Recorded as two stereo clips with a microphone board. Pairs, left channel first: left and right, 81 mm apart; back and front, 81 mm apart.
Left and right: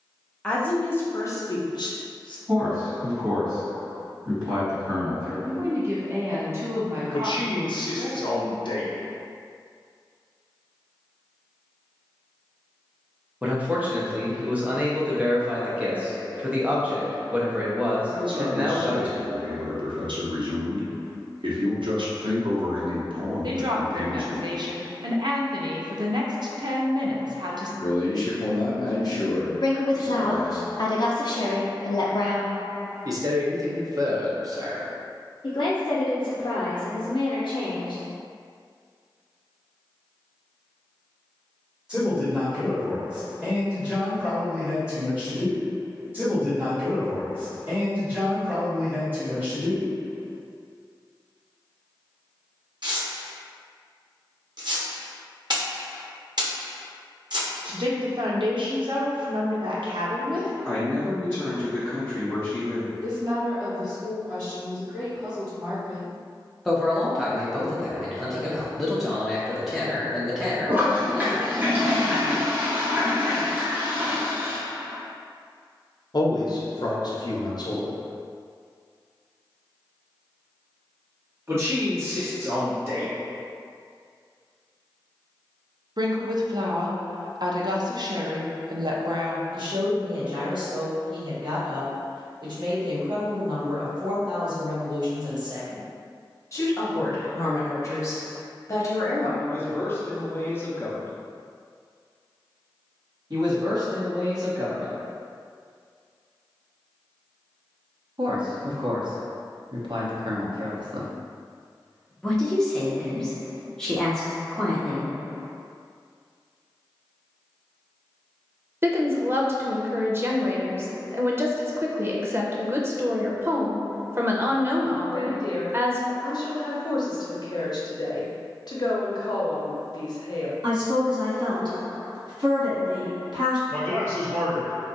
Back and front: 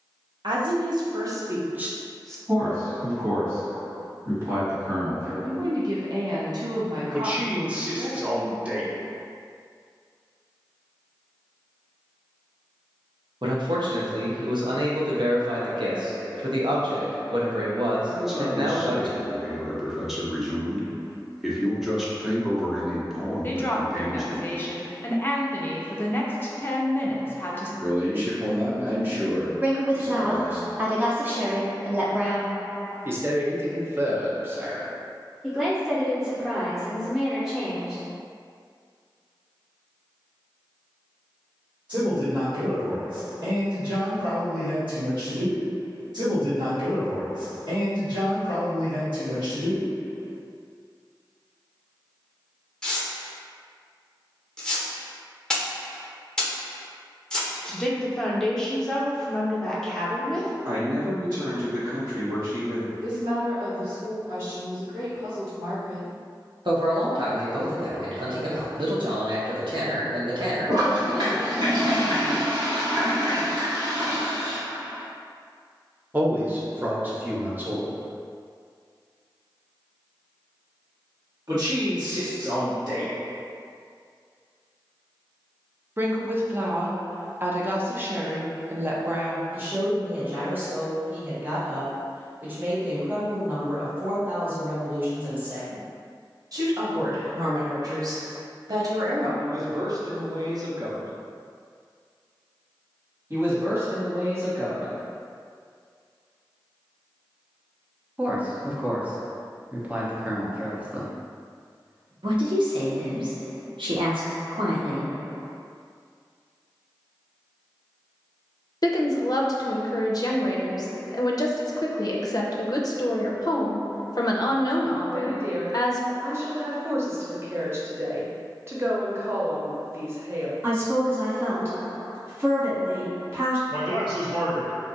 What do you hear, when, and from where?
0.4 s a woman speaking: 15° left, 0.9 m; by 2.4 s 100° left, 0.6 m
2.5 s a man speaking: 45° right, 1.9 m
5.4 s a woman speaking: 35° right, 0.5 m
7.1 s a man speaking: 70° left, 0.7 m
13.4 s a man speaking: 20° right, 0.7 m
18.1 s a man speaking: 90° right, 0.8 m
23.4 s a woman speaking: 120° right, 0.6 m
27.8 s a man speaking: 60° left, 0.6 m
29.6 s a woman speaking: 65° left, 0.5 m
33.0 s a man speaking: 55° right, 0.7 m
35.4 s a woman speaking: 90° left, 0.6 m
41.9 s a man speaking: 10° right, 1.6 m
46.1 s a man speaking: 25° right, 1.6 m
52.8 s tearing paper: 100° right, 1.0 m
57.6 s a woman speaking: 100° right, 0.9 m
60.6 s a man speaking: 25° left, 0.8 m
63.0 s a woman speaking: 45° right, 1.5 m
66.7 s a man speaking: straight ahead, 1.0 m
70.7 s a toilet flushing: 25° right, 1.0 m
76.1 s a man speaking: 65° left, 0.7 m
81.5 s a man speaking: 30° right, 1.4 m
86.0 s a woman speaking: 65° right, 0.5 m
89.5 s a woman speaking: 65° right, 1.2 m
96.5 s a woman speaking: 40° left, 1.0 m
99.4 s a man speaking: 30° left, 0.7 m
103.3 s a man speaking: 55° right, 1.6 m
108.2 s a man speaking: 70° right, 0.7 m
112.2 s a woman speaking: 5° left, 1.0 m
118.8 s a woman speaking: 150° right, 0.5 m
125.1 s a woman speaking: 60° left, 0.7 m
130.6 s a woman speaking: 60° right, 1.6 m
133.7 s a man speaking: 15° left, 1.3 m